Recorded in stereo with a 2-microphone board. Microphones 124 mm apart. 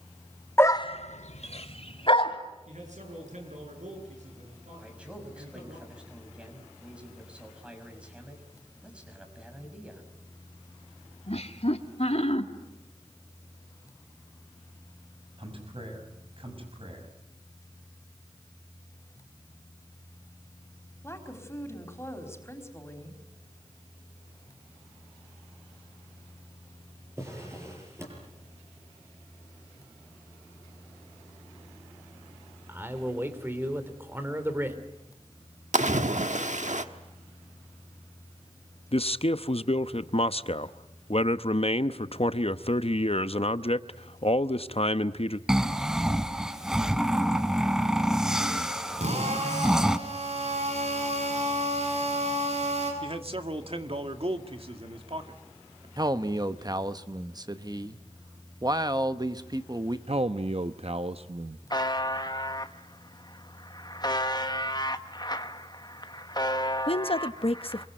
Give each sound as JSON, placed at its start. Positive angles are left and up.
{"t": 0.6, "sound": "a dog barking", "side_deg": 20, "distance_m": 0.7}
{"t": 2.7, "sound": "a man speaking", "side_deg": -70, "distance_m": 9.0}
{"t": 4.8, "sound": "a man speaking", "side_deg": -10, "distance_m": 5.5}
{"t": 11.3, "sound": "laughter", "side_deg": 55, "distance_m": 2.0}
{"t": 15.4, "sound": "a man speaking", "side_deg": -45, "distance_m": 7.0}
{"t": 21.0, "sound": "a woman speaking", "side_deg": 20, "distance_m": 4.0}
{"t": 27.2, "sound": "a drawer", "side_deg": -20, "distance_m": 7.5}
{"t": 32.7, "sound": "a man speaking", "side_deg": -20, "distance_m": 3.0}
{"t": 35.7, "sound": "a splash", "side_deg": -75, "distance_m": 1.3}
{"t": 38.9, "sound": "a man speaking", "side_deg": 50, "distance_m": 0.7}
{"t": 45.5, "sound": "snoring", "side_deg": -5, "distance_m": 1.3}
{"t": 49.0, "sound": "a drill", "side_deg": -60, "distance_m": 6.5}
{"t": 53.0, "sound": "a man speaking", "side_deg": -50, "distance_m": 2.0}
{"t": 56.0, "sound": "a man speaking", "side_deg": -30, "distance_m": 1.1}
{"t": 60.1, "sound": "a man speaking", "side_deg": -55, "distance_m": 0.7}
{"t": 61.7, "sound": "a buzzer", "side_deg": 35, "distance_m": 1.2}
{"t": 66.9, "sound": "a woman speaking", "side_deg": 50, "distance_m": 0.7}